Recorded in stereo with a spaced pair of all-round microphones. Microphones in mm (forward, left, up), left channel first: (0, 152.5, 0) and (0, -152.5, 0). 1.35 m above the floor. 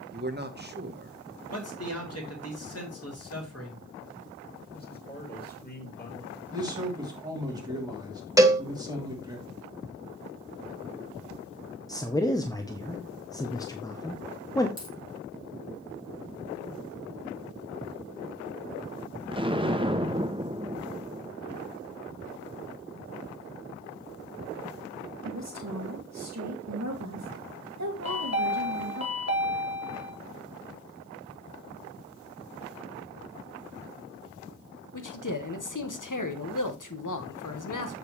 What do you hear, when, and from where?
0.1 s a man speaking: 35° right (ahead or behind), 1.1 m
1.5 s a man speaking: 50° left (ahead or behind), 2.5 m
4.7 s a man speaking: 30° left (ahead or behind), 2.5 m
6.5 s a man speaking: 15° right (ahead or behind), 3 m
8.4 s a cowbell: 10° right (ahead or behind), 0.9 m
11.9 s a man speaking: 10° left (ahead or behind), 0.7 m
14.8 s a dropped coin: 15° right (ahead or behind), 3 m
19.3 s an explosion: 15° right (ahead or behind), 0.7 m
25.2 s a woman speaking: 60° right (ahead or behind), 2 m
28.0 s a chime: 50° left (ahead or behind), 1.4 m
34.9 s a man speaking: 80° left, 1.3 m